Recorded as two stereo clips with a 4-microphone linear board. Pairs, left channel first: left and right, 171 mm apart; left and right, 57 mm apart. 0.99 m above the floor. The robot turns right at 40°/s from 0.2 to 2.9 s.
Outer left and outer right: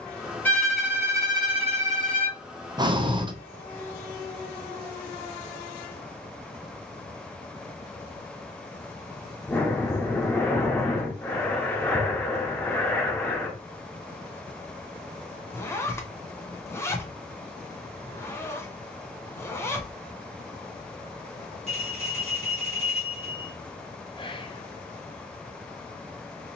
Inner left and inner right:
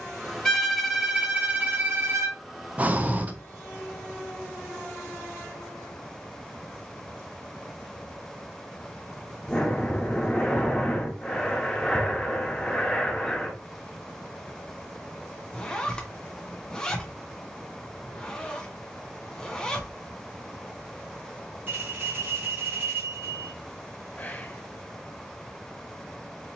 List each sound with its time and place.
0.5 s a violin: 170° left, 1.0 m; by 2.4 s 110° right, 1.0 m
2.8 s breathing: 25° right (ahead or behind), 0.5 m; by 3.3 s 30° right (ahead or behind), 0.5 m
9.5 s breathing: 10° left (ahead or behind), 0.8 m
15.5 s a zipper: 15° left (ahead or behind), 0.6 m
21.7 s a bell: 40° right (ahead or behind), 1.8 m
24.2 s whispering: 30° left (ahead or behind), 0.6 m